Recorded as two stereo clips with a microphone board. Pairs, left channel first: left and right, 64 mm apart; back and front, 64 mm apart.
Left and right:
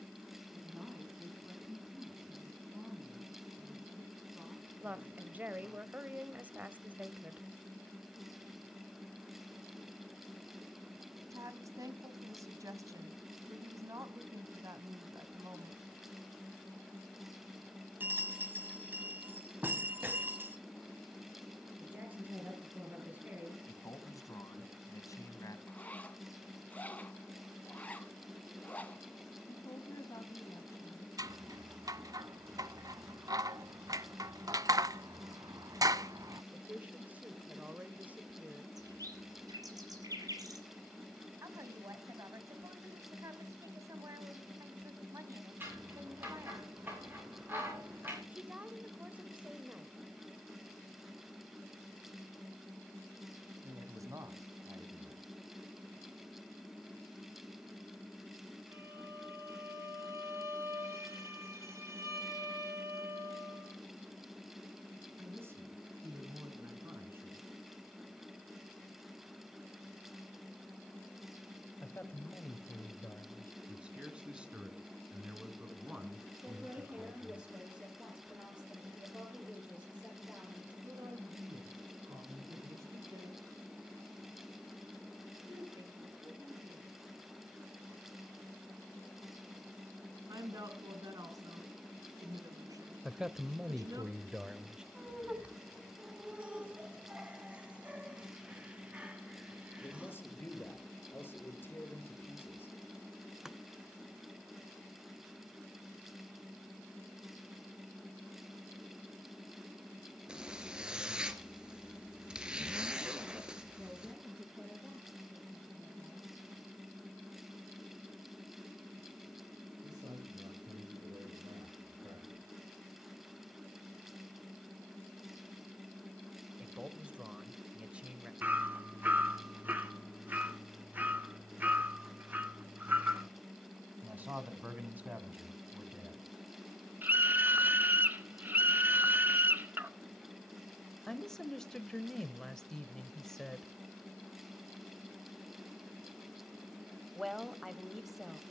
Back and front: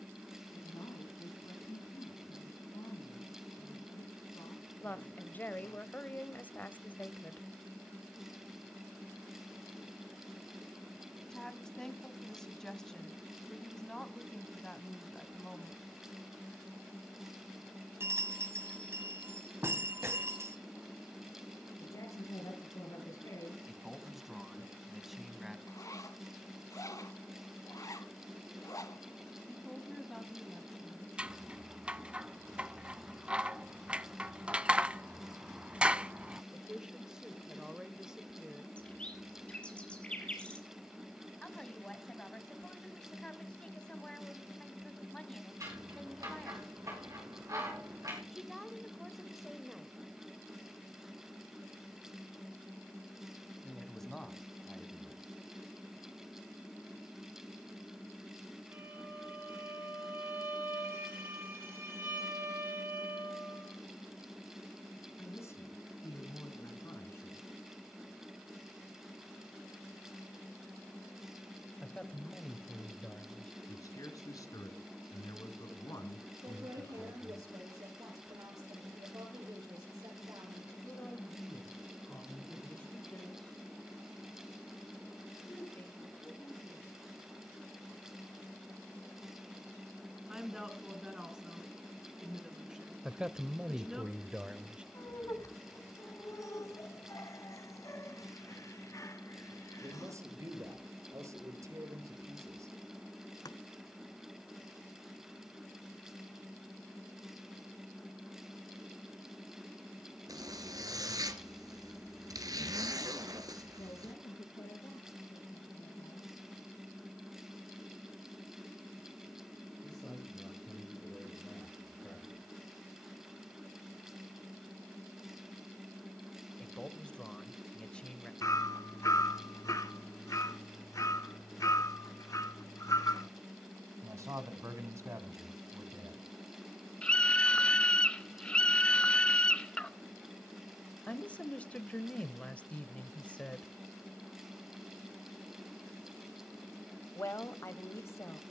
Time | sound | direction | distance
0.5 | a woman speaking | 170° right | 3.5 m
4.8 | a woman speaking | 135° right | 1.1 m
11.3 | a woman speaking | 100° right | 1.7 m
18.0 | a bell | 40° right | 1.9 m
21.8 | a woman speaking | 150° right | 5.5 m
23.7 | a man speaking | 85° left | 2.5 m
25.7 | a zipper | 155° left | 1.4 m
29.5 | a woman speaking | 90° left | 1.8 m
31.2 | scissors | 75° right | 0.5 m
36.5 | a woman speaking | 65° right | 1.0 m
38.8 | a bird | 105° right | 6 m
41.4 | a woman speaking | 105° right | 2.5 m
45.6 | scissors | 35° right | 9 m
48.3 | a woman speaking | 85° right | 0.9 m
53.6 | a man speaking | 95° right | 2.5 m
58.7 | a violin | 50° right | 7 m
65.2 | a man speaking | 140° right | 4 m
71.8 | a man speaking | 115° left | 1.9 m
73.7 | a man speaking | 160° right | 3.5 m
76.4 | a woman speaking | 20° right | 7.5 m
80.8 | a man speaking | 110° right | 8.5 m
85.5 | a woman speaking | 120° right | 6 m
90.3 | a woman speaking | 80° right | 4 m
93.0 | a man speaking | 35° right | 0.9 m
95.0 | laughter | 160° right | 3 m
99.8 | a man speaking | 30° left | 6 m
103.5 | chopping | 170° right | 0.7 m
110.3 | a zipper | 15° right | 2.5 m
113.8 | a woman speaking | 175° right | 7.5 m
119.8 | a man speaking | 100° right | 6.5 m
126.6 | a man speaking | 130° right | 1.4 m
128.4 | hammering | 150° right | 1.6 m
134.0 | a man speaking | 30° right | 2 m
137.0 | a scream | 120° right | 1.0 m
141.1 | a woman speaking | 155° left | 1.0 m
147.2 | a woman speaking | 175° right | 1.3 m